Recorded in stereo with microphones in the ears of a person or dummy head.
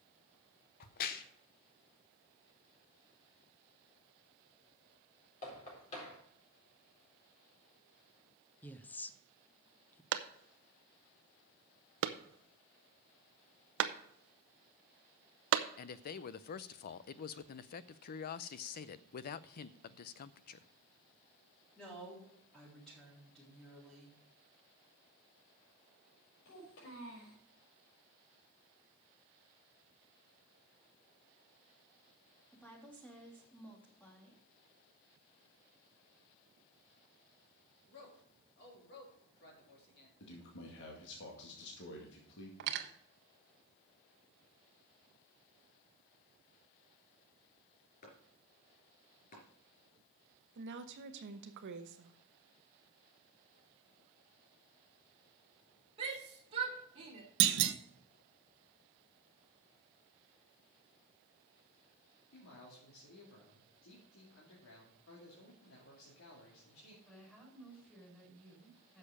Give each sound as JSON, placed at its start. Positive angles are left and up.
{"t": 0.8, "sound": "a crack", "side_deg": 50, "distance_m": 1.0}
{"t": 5.4, "sound": "knocking", "side_deg": 40, "distance_m": 4.0}
{"t": 8.6, "sound": "a woman speaking", "side_deg": 10, "distance_m": 0.7}
{"t": 10.1, "sound": "a clap", "side_deg": -65, "distance_m": 0.7}
{"t": 15.8, "sound": "a man speaking", "side_deg": 45, "distance_m": 0.5}
{"t": 21.8, "sound": "a woman speaking", "side_deg": 0, "distance_m": 3.5}
{"t": 26.4, "sound": "a child speaking", "side_deg": 80, "distance_m": 5.5}
{"t": 32.5, "sound": "a woman speaking", "side_deg": 5, "distance_m": 2.5}
{"t": 37.9, "sound": "a man speaking", "side_deg": 60, "distance_m": 3.0}
{"t": 40.2, "sound": "a man speaking", "side_deg": 65, "distance_m": 2.0}
{"t": 42.6, "sound": "cutlery clinking", "side_deg": -55, "distance_m": 1.0}
{"t": 48.0, "sound": "chopping", "side_deg": 45, "distance_m": 4.0}
{"t": 50.5, "sound": "a woman speaking", "side_deg": -55, "distance_m": 1.2}
{"t": 56.0, "sound": "a shout", "side_deg": -30, "distance_m": 3.0}
{"t": 57.4, "sound": "a clunk", "side_deg": -60, "distance_m": 0.9}
{"t": 62.3, "sound": "a man speaking", "side_deg": 75, "distance_m": 2.5}
{"t": 67.0, "sound": "a woman speaking", "side_deg": 10, "distance_m": 5.0}